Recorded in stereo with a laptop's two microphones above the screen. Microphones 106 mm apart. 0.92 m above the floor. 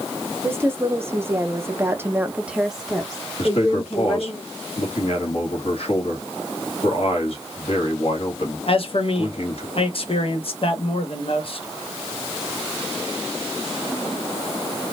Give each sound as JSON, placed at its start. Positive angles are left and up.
{"t": 0.4, "sound": "a woman speaking", "side_deg": -20, "distance_m": 1.6}
{"t": 3.4, "sound": "a man speaking", "side_deg": 55, "distance_m": 1.3}
{"t": 8.7, "sound": "a man speaking", "side_deg": 55, "distance_m": 1.2}